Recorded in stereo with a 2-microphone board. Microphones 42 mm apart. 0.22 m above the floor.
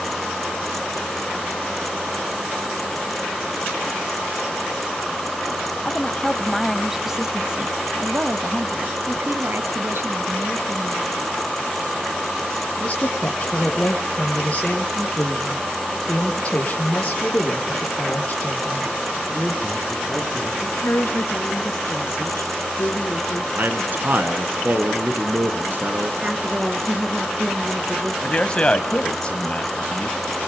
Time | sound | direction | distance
5.8 | a woman speaking | 25° left (ahead or behind) | 1.2 m
12.8 | a woman speaking | 25° left (ahead or behind) | 5 m
19.1 | a man speaking | 25° right (ahead or behind) | 5.5 m
20.6 | a woman speaking | 60° left (ahead or behind) | 3 m
23.5 | a man speaking | 45° right (ahead or behind) | 2.5 m
26.2 | a woman speaking | 25° right (ahead or behind) | 2.5 m
28.2 | a man speaking | 25° left (ahead or behind) | 1.2 m